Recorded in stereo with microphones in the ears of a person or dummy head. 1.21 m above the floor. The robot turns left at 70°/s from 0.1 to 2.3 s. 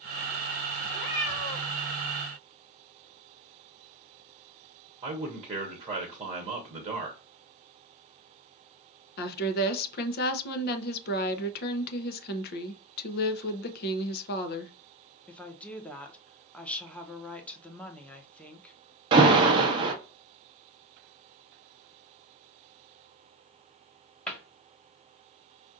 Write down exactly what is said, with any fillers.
I wouldn't care to try to climb up in the dark. After this, Prince Asmund and his bride returned to his country to live with the king his father. If I do that, I shall have a right to the money, I think.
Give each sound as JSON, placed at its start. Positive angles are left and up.
{"t": 0.9, "sound": "a cat meowing", "azimuth_deg": 115, "distance_m": 0.9}
{"t": 5.0, "sound": "a man speaking", "side_deg": -25, "distance_m": 0.8}
{"t": 9.2, "sound": "a woman speaking", "side_deg": 50, "distance_m": 0.7}
{"t": 15.3, "sound": "a woman speaking", "side_deg": 10, "distance_m": 0.9}
{"t": 19.1, "sound": "an alarm", "side_deg": -25, "distance_m": 0.7}
{"t": 24.3, "sound": "a cupboard door", "side_deg": 0, "distance_m": 1.0}